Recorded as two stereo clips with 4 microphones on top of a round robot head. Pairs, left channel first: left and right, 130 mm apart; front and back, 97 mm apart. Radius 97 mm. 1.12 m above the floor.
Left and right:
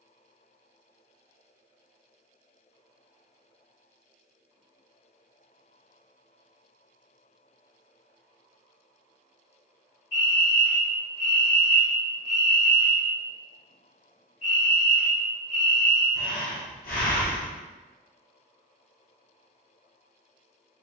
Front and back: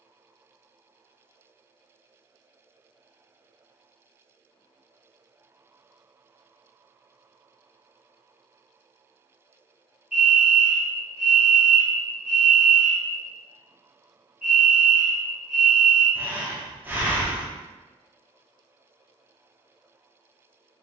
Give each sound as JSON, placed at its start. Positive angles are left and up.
{"t": 10.1, "sound": "a fire alarm", "azimuth_deg": 95, "distance_m": 1.7}
{"t": 16.1, "sound": "breathing", "azimuth_deg": 110, "distance_m": 0.8}